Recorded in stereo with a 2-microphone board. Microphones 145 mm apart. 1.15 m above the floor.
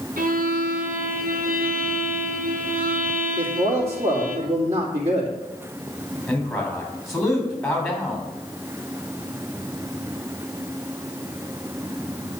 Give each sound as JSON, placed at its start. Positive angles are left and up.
{"t": 0.2, "sound": "a violin", "side_deg": -85, "distance_m": 1.9}
{"t": 3.4, "sound": "a man speaking", "side_deg": -35, "distance_m": 3.0}
{"t": 6.3, "sound": "a man speaking", "side_deg": 0, "distance_m": 3.5}